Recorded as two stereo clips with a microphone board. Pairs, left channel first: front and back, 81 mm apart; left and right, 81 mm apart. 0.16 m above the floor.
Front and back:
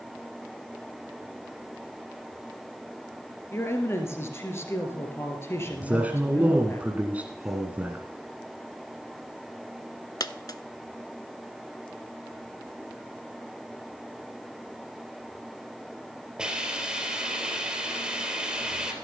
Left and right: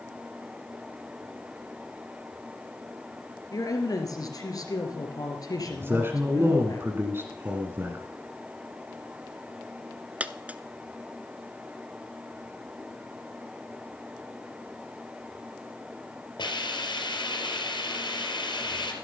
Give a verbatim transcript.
Your Eminence is too skillful a politician. Possession alone produced all of that.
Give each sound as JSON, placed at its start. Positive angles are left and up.
{"t": 3.5, "sound": "a woman speaking", "azimuth_deg": 55, "distance_m": 2.5}
{"t": 5.8, "sound": "a man speaking", "azimuth_deg": -125, "distance_m": 1.4}
{"t": 10.2, "sound": "a dropped coin", "azimuth_deg": -20, "distance_m": 0.5}
{"t": 16.4, "sound": "a hiss", "azimuth_deg": 100, "distance_m": 3.0}